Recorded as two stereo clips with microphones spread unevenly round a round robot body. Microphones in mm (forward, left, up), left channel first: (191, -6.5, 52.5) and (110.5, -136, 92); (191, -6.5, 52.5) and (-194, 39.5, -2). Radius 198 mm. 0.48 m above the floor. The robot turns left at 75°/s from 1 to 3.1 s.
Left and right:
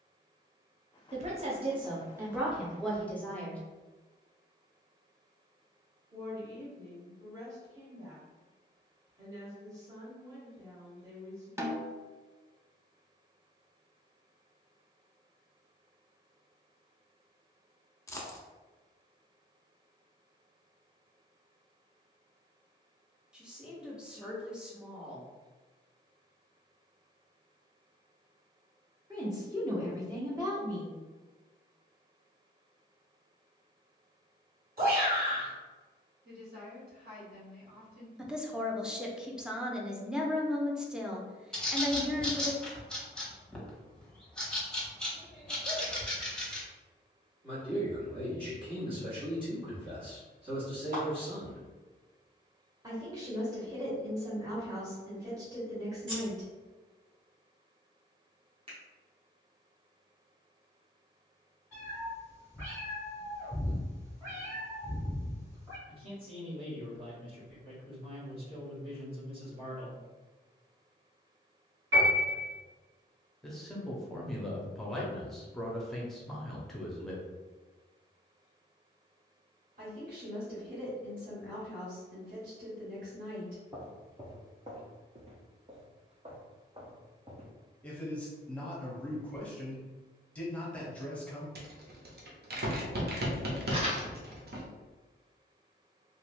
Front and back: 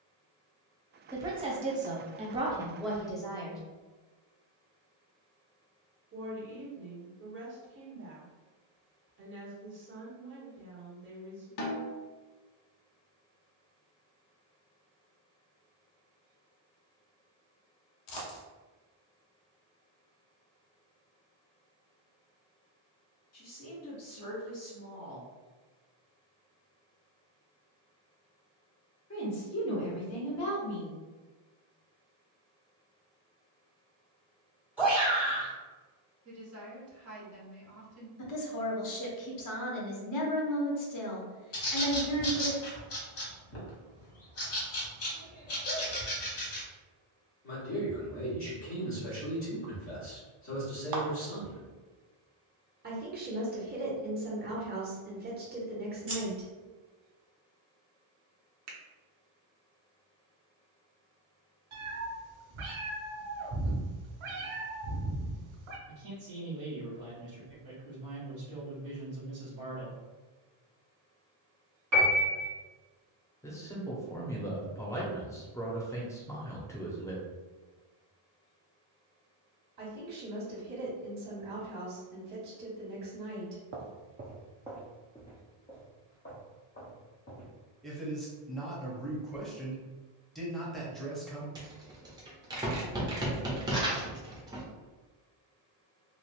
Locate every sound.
1.1 s a woman speaking: 130° right, 0.7 m; by 3.6 s 80° left, 0.7 m
6.1 s a woman speaking: 160° left, 1.0 m
11.6 s a snare drum: 50° right, 0.7 m
18.1 s a dropped coin: 20° right, 1.0 m
23.3 s a woman speaking: 10° right, 1.4 m
29.1 s a woman speaking: 45° right, 1.2 m
34.8 s a shout: 110° right, 1.7 m
36.2 s a woman speaking: 145° right, 1.1 m
38.2 s a woman speaking: 15° right, 0.8 m
41.5 s a bird: 15° left, 1.2 m
47.4 s a man speaking: 60° right, 1.6 m
50.9 s a clap: 175° right, 0.8 m
52.8 s a woman speaking: 160° left, 1.1 m
56.1 s scissors: 175° left, 1.7 m
58.7 s a finger snap: straight behind, 0.8 m
61.7 s a cat meowing: 155° left, 1.2 m
65.9 s a man speaking: 155° right, 1.4 m
71.9 s a piano: 130° right, 1.9 m
73.4 s a man speaking: 85° left, 0.7 m
79.8 s a woman speaking: 165° right, 1.9 m
83.7 s footsteps: 175° right, 0.5 m; by 87.5 s 70° right, 2 m
87.8 s a man speaking: 100° left, 0.7 m
91.5 s a rattle: 115° right, 0.8 m
93.7 s crumpling: 155° right, 1.0 m